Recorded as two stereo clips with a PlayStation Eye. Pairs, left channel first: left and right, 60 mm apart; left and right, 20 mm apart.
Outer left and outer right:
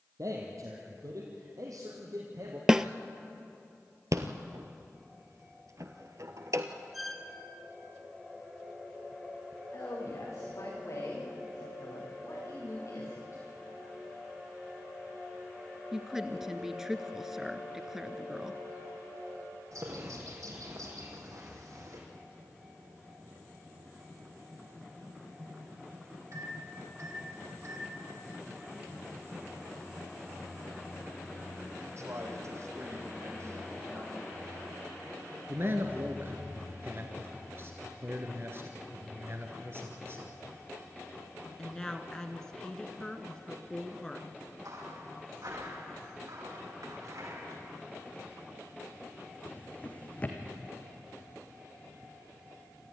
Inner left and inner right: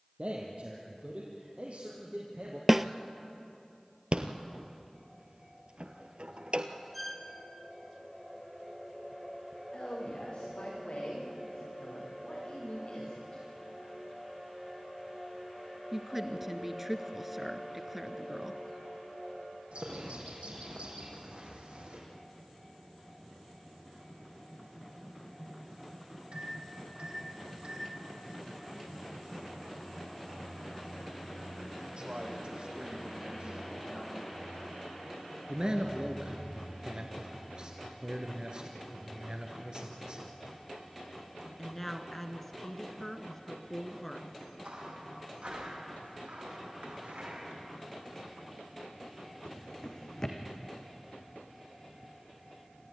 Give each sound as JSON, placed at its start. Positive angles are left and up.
{"t": 0.2, "sound": "a man speaking", "side_deg": -65, "distance_m": 3.0}
{"t": 2.7, "sound": "a snare drum", "side_deg": -10, "distance_m": 0.7}
{"t": 4.1, "sound": "a rattle", "side_deg": -60, "distance_m": 1.5}
{"t": 6.9, "sound": "a squeak", "side_deg": 0, "distance_m": 1.7}
{"t": 9.7, "sound": "a woman speaking", "side_deg": 50, "distance_m": 9.0}
{"t": 15.9, "sound": "a woman speaking", "side_deg": -5, "distance_m": 1.3}
{"t": 19.7, "sound": "a bird", "side_deg": -65, "distance_m": 5.0}
{"t": 26.3, "sound": "a microwave", "side_deg": -60, "distance_m": 4.0}
{"t": 31.9, "sound": "a man speaking", "side_deg": -55, "distance_m": 5.5}
{"t": 35.5, "sound": "a man speaking", "side_deg": -40, "distance_m": 2.0}
{"t": 41.6, "sound": "a woman speaking", "side_deg": 10, "distance_m": 1.7}
{"t": 44.6, "sound": "footsteps", "side_deg": -75, "distance_m": 7.5}
{"t": 49.5, "sound": "a drawer", "side_deg": 25, "distance_m": 2.5}